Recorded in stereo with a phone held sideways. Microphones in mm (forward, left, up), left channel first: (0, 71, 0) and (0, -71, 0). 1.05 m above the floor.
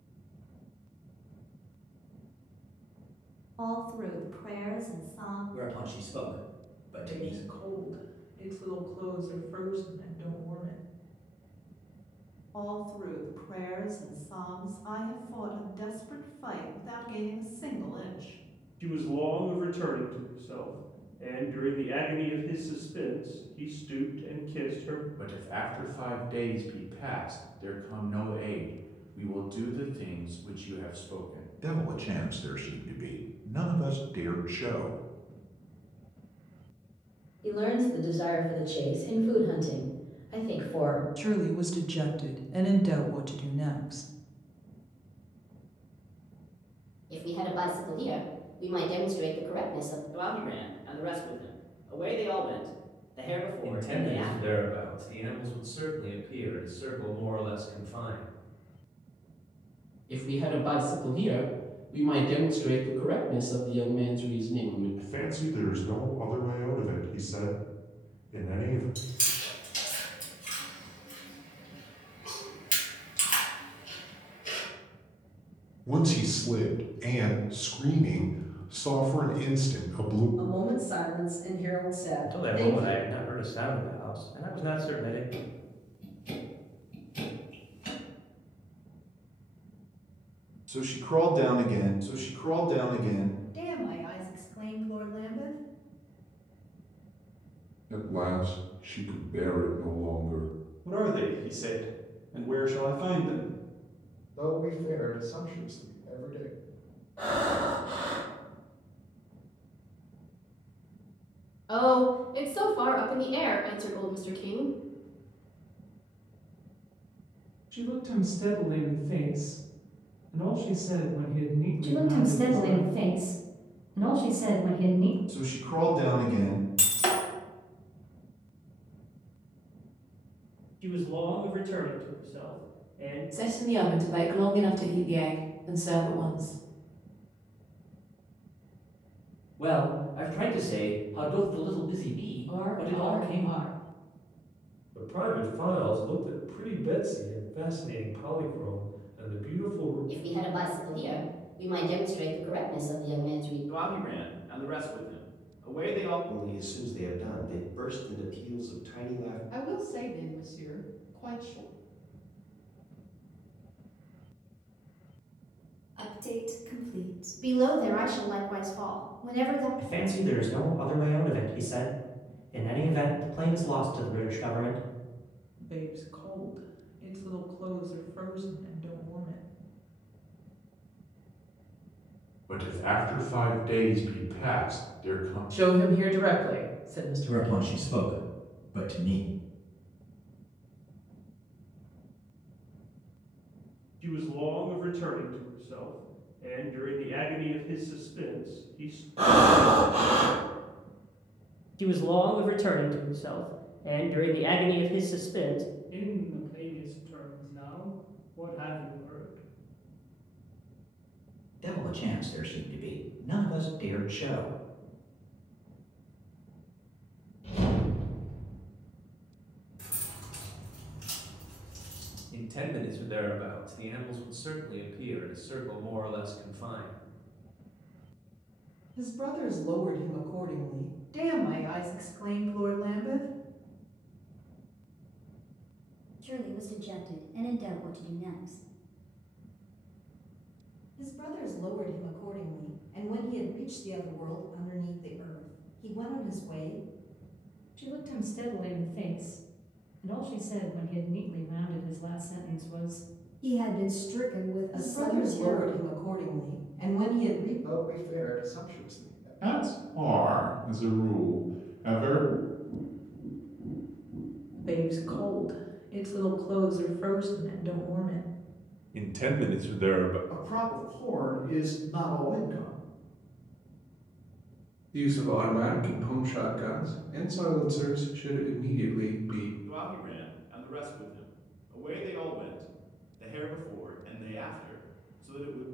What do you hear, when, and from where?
3.6 s a woman speaking: 30° right (ahead or behind), 0.5 m; by 5.4 s 15° left (ahead or behind), 1.5 m
5.5 s a man speaking: 50° right (ahead or behind), 1.5 m
7.0 s a woman speaking: 20° right (ahead or behind), 1.5 m
12.5 s a woman speaking: 25° left (ahead or behind), 0.8 m
18.8 s a man speaking: 15° left (ahead or behind), 0.8 m
25.2 s a man speaking: 30° right (ahead or behind), 1.2 m
31.6 s a man speaking: 20° right (ahead or behind), 0.6 m
37.4 s a woman speaking: 25° left (ahead or behind), 1.9 m
41.2 s a woman speaking: centre (ahead or behind), 0.6 m
47.1 s a woman speaking: 30° left (ahead or behind), 1.3 m
50.1 s a man speaking: 30° left (ahead or behind), 1.4 m
53.6 s a man speaking: 30° right (ahead or behind), 1.4 m
60.1 s a woman speaking: 10° right (ahead or behind), 1.8 m
65.0 s a man speaking: 45° left (ahead or behind), 1.1 m
69.0 s chewing: 65° left (ahead or behind), 1.2 m
75.9 s a man speaking: 5° left (ahead or behind), 0.7 m
80.4 s a woman speaking: 45° right (ahead or behind), 1.1 m
82.2 s a man speaking: 30° left (ahead or behind), 0.5 m
85.3 s ticking: 85° left, 1.8 m
90.7 s a man speaking: 60° right (ahead or behind), 0.6 m
92.0 s a man speaking: 45° left (ahead or behind), 0.9 m
93.5 s a woman speaking: 55° left (ahead or behind), 1.2 m
97.9 s a man speaking: 60° right (ahead or behind), 0.7 m
100.8 s a man speaking: 25° right (ahead or behind), 0.7 m
104.4 s a man speaking: 60° left (ahead or behind), 1.7 m
107.2 s breathing: 10° left (ahead or behind), 1.9 m
111.7 s a woman speaking: 30° left (ahead or behind), 0.7 m
117.7 s a woman speaking: 25° right (ahead or behind), 1.4 m
121.8 s a woman speaking: 30° right (ahead or behind), 0.8 m
125.3 s a man speaking: 60° right (ahead or behind), 1.6 m
126.8 s breaking glass: 50° right (ahead or behind), 0.9 m
130.8 s a man speaking: 65° right (ahead or behind), 1.1 m
133.3 s a woman speaking: 20° right (ahead or behind), 1.2 m
139.6 s a man speaking: 50° left (ahead or behind), 1.0 m
142.5 s a woman speaking: 60° left (ahead or behind), 1.0 m
144.9 s a man speaking: 55° right (ahead or behind), 1.3 m
150.1 s a woman speaking: 45° right (ahead or behind), 1.9 m
153.7 s a man speaking: 25° left (ahead or behind), 1.5 m
156.3 s a man speaking: 65° left (ahead or behind), 1.3 m
159.5 s a woman speaking: 70° left (ahead or behind), 1.1 m
166.0 s a woman speaking: 40° right (ahead or behind), 1.3 m
167.4 s a woman speaking: 70° right (ahead or behind), 1.2 m
169.8 s a man speaking: 40° left (ahead or behind), 1.6 m
175.6 s a woman speaking: 50° right (ahead or behind), 0.8 m
182.5 s a man speaking: 45° left (ahead or behind), 1.5 m
185.5 s a woman speaking: 20° right (ahead or behind), 1.0 m
187.3 s a man speaking: 85° left, 1.8 m
194.0 s a man speaking: 50° right (ahead or behind), 1.2 m
199.2 s breathing: 50° right (ahead or behind), 0.8 m
201.8 s a man speaking: 25° left (ahead or behind), 0.5 m
205.9 s a woman speaking: 30° left (ahead or behind), 0.7 m
211.6 s a man speaking: 65° left (ahead or behind), 1.1 m
217.4 s a whoosh: 50° left (ahead or behind), 0.7 m
219.8 s keys jangling: 25° left (ahead or behind), 2.0 m
222.3 s a man speaking: 30° right (ahead or behind), 0.7 m
229.0 s a woman speaking: 35° right (ahead or behind), 0.8 m
231.1 s a woman speaking: 25° right (ahead or behind), 1.4 m
236.2 s a woman speaking: 55° right (ahead or behind), 1.1 m
241.0 s a woman speaking: 50° left (ahead or behind), 0.8 m
247.8 s a woman speaking: 65° left (ahead or behind), 0.8 m
253.4 s a woman speaking: 35° right (ahead or behind), 1.4 m
254.7 s a woman speaking: 40° left (ahead or behind), 1.9 m
257.6 s a man speaking: 40° left (ahead or behind), 1.6 m
259.4 s a man speaking: 65° right (ahead or behind), 1.2 m
262.3 s tapping: 5° right (ahead or behind), 0.9 m
264.6 s a woman speaking: centre (ahead or behind), 1.1 m
268.9 s a man speaking: 60° right (ahead or behind), 0.5 m
270.3 s a man speaking: 60° left (ahead or behind), 1.0 m
274.9 s a man speaking: 30° right (ahead or behind), 1.0 m
279.7 s a man speaking: 60° right (ahead or behind), 0.9 m